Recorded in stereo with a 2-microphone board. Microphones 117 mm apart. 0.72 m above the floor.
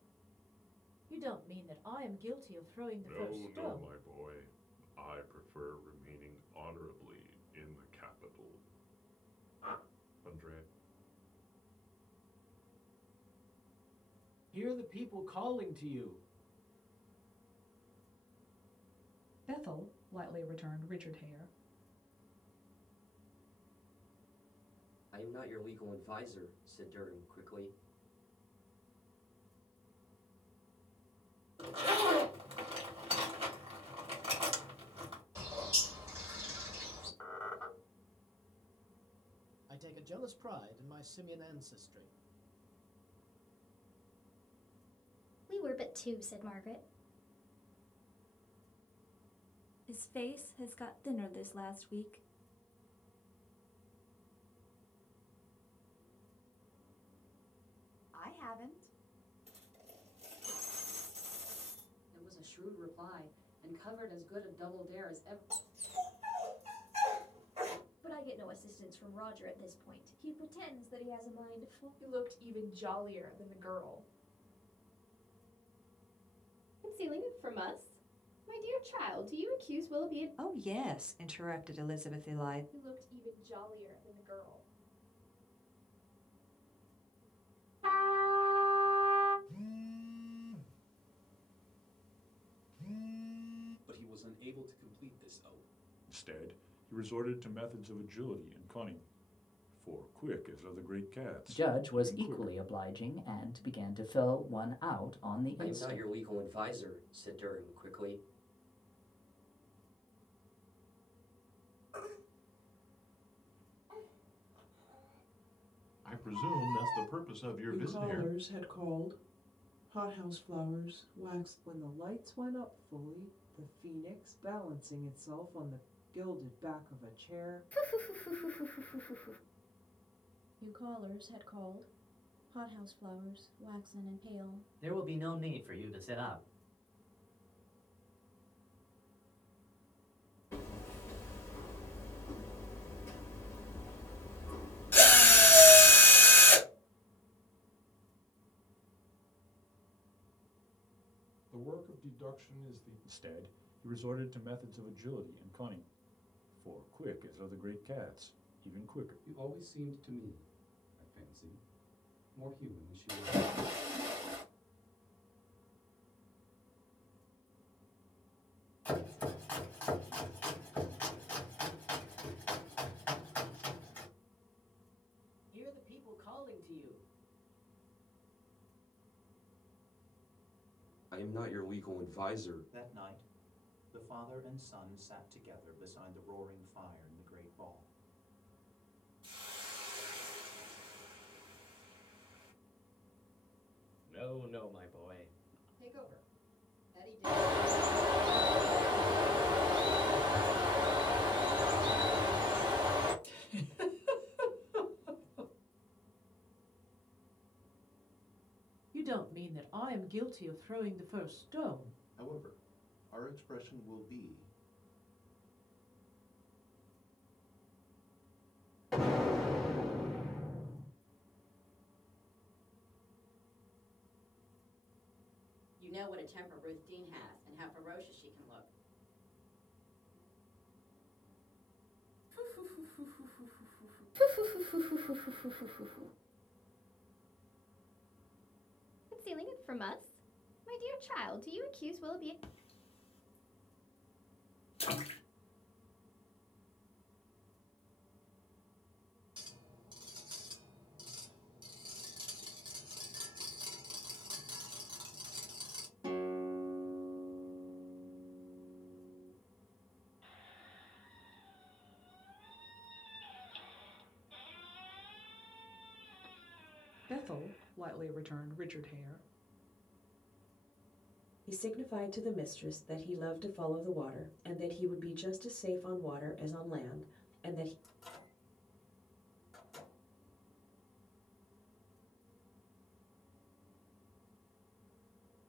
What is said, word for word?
You don't mean that I am guilty of throwing the no, first stone? No, no, my boy. I prefer remaining honorably in the capital. Andre? Hear the people calling to you. Bethel, lightly returned Richard Hare. I am not your legal advisor, said Durham quickly. I take a jealous pride in my simian ancestry. We were but two, said Margaret. His face has got thinner this last week. I haven't. It was a shrewd reply, and covered as good a double dare as ever. But I get no assistance from Roger at this point. He pretends that he has a mind full. He looked even jollier than the girl. Concealing it from us? My dear child, do you accuse Willoughby of... Oh, yes, interrupted Elizabeth Ely. He looked even jollier than the girl. But he was unable to complete this oath. Instead, he resorted to methods of agility and cunning, for quick as are the great cats. Judge was equally obliging and began to fill one out on the instant. I am not your legal advisor, said Durham quickly. I presume that's the purpose of your the visit here. The callers had called. Hothouse flowers waxed when the lights went up fully, the phoenix balancing itself on the gilded back of a chair. You callers had called. Hothouse flowers, waxen and pale. There will be no need for you to sit up. The work of deduction is the... Instead, he resorted to methods of agility and cunning, for quick as are the great cats, even quicker. You always seemed to me, I fancy, more human than she was. Hear the people calling to you. I am not your legal advisor. That night, the father and son sat together beside the roaring fire in the great hall. No, no, my boy. Take over. Eddie did. You don't mean that I am guilty of throwing the first stone? However, our expression will be You know what a temper Ruth Dean has and how ferocious she can look. Concealing it from us? My dear child, do you accuse Willoughby? Bethel, lightly returned Richard Hare. He signified to the mistress that he loved to follow the water, and that he would be just as safe on water as on land, and that he...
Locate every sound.
1.1 s a woman speaking: 25° right (ahead or behind), 0.9 m
3.0 s a man speaking: 10° right (ahead or behind), 0.7 m
9.6 s a whoosh: 70° left (ahead or behind), 0.7 m
14.5 s a man speaking: 10° right (ahead or behind), 1.1 m
19.5 s a woman speaking: 10° right (ahead or behind), 1.0 m
25.1 s a man speaking: 35° left (ahead or behind), 0.8 m
31.6 s a zipper: 60° right (ahead or behind), 1.4 m
35.4 s a bird: 25° right (ahead or behind), 1.8 m
37.2 s a squeak: 10° left (ahead or behind), 1.3 m
39.7 s a man speaking: 35° right (ahead or behind), 0.5 m
45.5 s a woman speaking: 5° left (ahead or behind), 0.8 m
49.9 s a woman speaking: 15° left (ahead or behind), 0.6 m
58.1 s a woman speaking: 20° left (ahead or behind), 0.6 m
59.5 s a dropped coin: 70° right (ahead or behind), 1.0 m
62.1 s a woman speaking: 40° right (ahead or behind), 1.8 m
65.5 s a dog barking: 75° right (ahead or behind), 1.2 m
68.0 s a woman speaking: 35° left (ahead or behind), 0.7 m
72.0 s a woman speaking: 50° right (ahead or behind), 1.8 m
76.8 s a woman speaking: 65° right (ahead or behind), 1.4 m
80.4 s a woman speaking: 10° right (ahead or behind), 0.6 m
82.7 s a woman speaking: 45° right (ahead or behind), 1.9 m
87.8 s a trumpet: 55° right (ahead or behind), 0.9 m
89.5 s a phone buzzing: 5° left (ahead or behind), 1.0 m
93.9 s a man speaking: 50° right (ahead or behind), 1.5 m
96.1 s a man speaking: 5° right (ahead or behind), 0.5 m
101.5 s a man speaking: 40° left (ahead or behind), 0.6 m
105.6 s a man speaking: 50° right (ahead or behind), 1.3 m
111.9 s a baby crying: 45° right (ahead or behind), 1.6 m
116.0 s a man speaking: 5° left (ahead or behind), 0.9 m
117.7 s a woman speaking: 50° right (ahead or behind), 1.3 m
121.7 s a woman speaking: 40° right (ahead or behind), 1.7 m
127.7 s laughter: 10° left (ahead or behind), 0.6 m
130.6 s a woman speaking: 45° right (ahead or behind), 0.6 m
134.8 s a man speaking: 20° right (ahead or behind), 1.2 m
140.5 s hammering: 20° left (ahead or behind), 1.0 m
144.9 s a drill: 20° left (ahead or behind), 0.7 m
151.5 s a man speaking: centre (ahead or behind), 1.1 m
153.1 s a man speaking: 35° right (ahead or behind), 0.5 m
159.2 s a man speaking: 45° right (ahead or behind), 1.8 m
163.1 s a splash: 50° right (ahead or behind), 1.5 m
168.8 s chopping: 15° left (ahead or behind), 1.7 m
175.5 s a man speaking: 25° right (ahead or behind), 1.8 m
181.1 s a man speaking: 35° left (ahead or behind), 0.8 m
182.7 s a man speaking: 70° right (ahead or behind), 1.1 m
189.2 s a hiss: 50° right (ahead or behind), 1.2 m
194.1 s a man speaking: centre (ahead or behind), 0.7 m
195.8 s a woman speaking: 40° right (ahead or behind), 1.9 m
197.2 s a bird: 45° right (ahead or behind), 1.1 m
203.2 s a giggle: 20° left (ahead or behind), 1.7 m
208.9 s a woman speaking: 30° right (ahead or behind), 0.9 m
212.2 s a man speaking: 40° left (ahead or behind), 1.2 m
218.9 s an explosion: centre (ahead or behind), 1.2 m
225.8 s a woman speaking: 30° right (ahead or behind), 1.7 m
232.3 s laughter: 25° right (ahead or behind), 1.8 m
234.2 s laughter: 50° right (ahead or behind), 0.6 m
239.1 s a woman speaking: 10° left (ahead or behind), 0.5 m
242.4 s a splash: 60° left (ahead or behind), 0.6 m
249.4 s a clink: 45° right (ahead or behind), 0.9 m
256.0 s a guitar: 45° right (ahead or behind), 1.3 m
260.2 s a squeak: 5° left (ahead or behind), 1.6 m
267.1 s a woman speaking: 10° right (ahead or behind), 0.7 m
271.5 s a woman speaking: 10° left (ahead or behind), 1.1 m
277.8 s a microwave: centre (ahead or behind), 1.3 m